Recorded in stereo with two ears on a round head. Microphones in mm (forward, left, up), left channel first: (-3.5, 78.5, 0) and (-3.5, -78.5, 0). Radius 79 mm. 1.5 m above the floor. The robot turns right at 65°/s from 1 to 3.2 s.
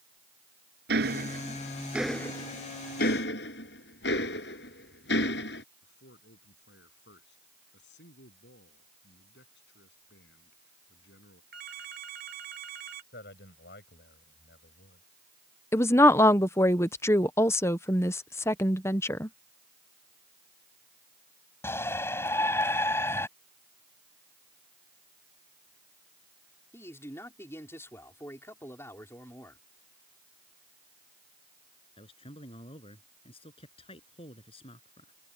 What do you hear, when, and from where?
0.9 s ticking: 65° right (ahead or behind); by 5.6 s 75° left (ahead or behind)
5.8 s a man speaking: 75° left (ahead or behind)
11.5 s a phone ringing: 60° right (ahead or behind)
13.1 s a man speaking: 70° left (ahead or behind)
15.7 s a woman speaking: 15° left (ahead or behind)
21.6 s a shout: 15° left (ahead or behind)
26.7 s a man speaking: 15° left (ahead or behind)
32.0 s a man speaking: 35° left (ahead or behind)